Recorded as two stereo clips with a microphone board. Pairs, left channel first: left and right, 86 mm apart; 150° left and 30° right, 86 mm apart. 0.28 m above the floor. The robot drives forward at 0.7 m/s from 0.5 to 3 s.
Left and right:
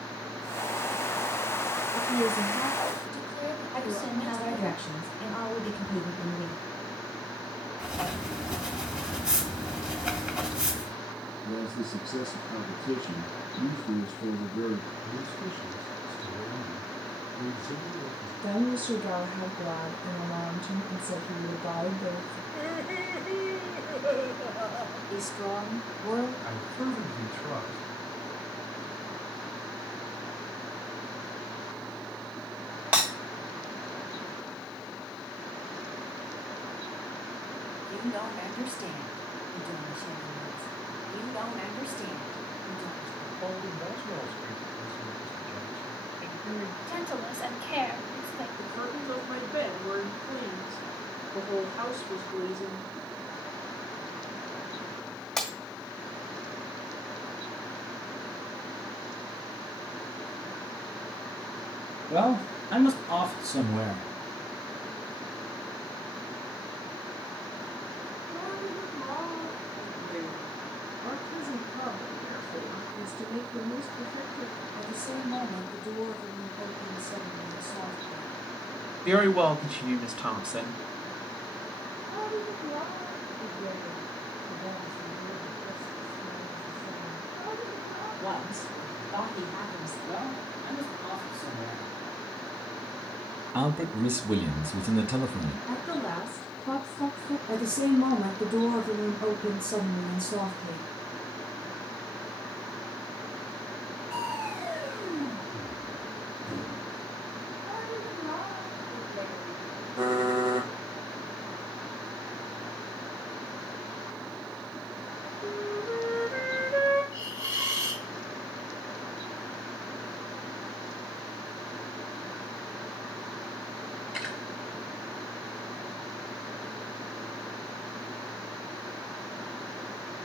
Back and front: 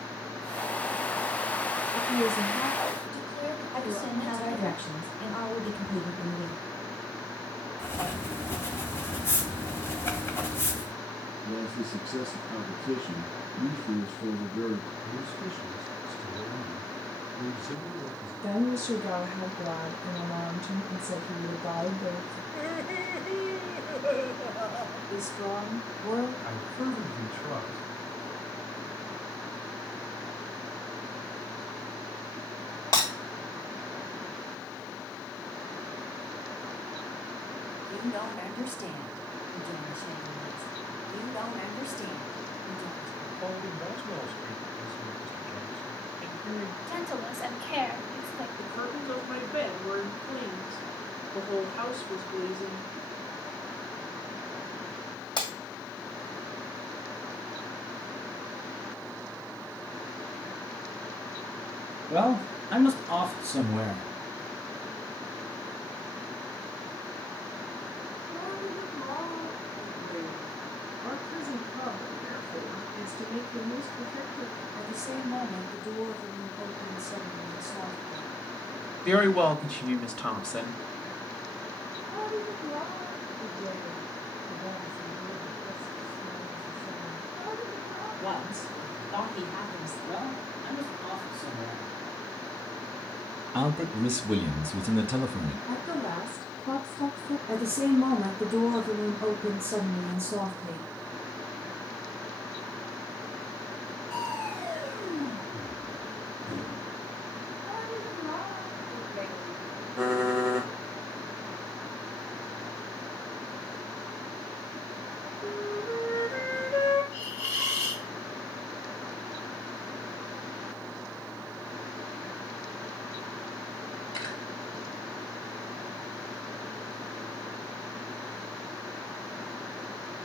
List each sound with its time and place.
1.9 s a woman speaking: 125° right, 2.5 m; by 4.7 s 135° right, 3 m
3.7 s a woman speaking: 130° left, 1.4 m
7.8 s writing: 165° right, 1.2 m
11.4 s a man speaking: 105° right, 6 m
15.0 s a man speaking: 115° right, 2.5 m
18.4 s a woman speaking: 90° right, 3 m
22.5 s laughter: 135° right, 0.9 m
25.1 s a woman speaking: straight behind, 1.2 m
26.4 s a man speaking: 145° right, 3.5 m
32.9 s breaking glass: 160° right, 2.5 m
37.9 s a woman speaking: 155° right, 1.5 m
41.1 s a woman speaking: 160° right, 1.8 m
43.2 s a man speaking: 135° right, 1.1 m
46.9 s a woman speaking: 115° right, 1.4 m
48.6 s a woman speaking: 140° right, 3 m
55.4 s breaking glass: 175° left, 2 m
62.1 s a man speaking: 75° right, 1.8 m
68.3 s a woman speaking: 175° right, 1.9 m
71.0 s a woman speaking: 100° right, 4 m
74.8 s a woman speaking: 115° right, 4 m
79.0 s a woman speaking: 145° right, 0.9 m
82.0 s a woman speaking: 85° right, 2.5 m
88.2 s a woman speaking: 130° right, 4 m
90.1 s a man speaking: 135° right, 4 m
93.5 s a man speaking: 65° right, 1.0 m
95.7 s a woman speaking: 165° left, 2.0 m
97.5 s a woman speaking: 90° right, 4.5 m
104.1 s crushing: 150° right, 3 m
107.6 s a woman speaking: 130° right, 5 m
110.0 s typing on a keyboard: 110° right, 2.5 m
115.4 s a flute: 155° right, 2.5 m
117.1 s a hiss: 70° right, 1.1 m
124.1 s cutlery clinking: 170° right, 2.5 m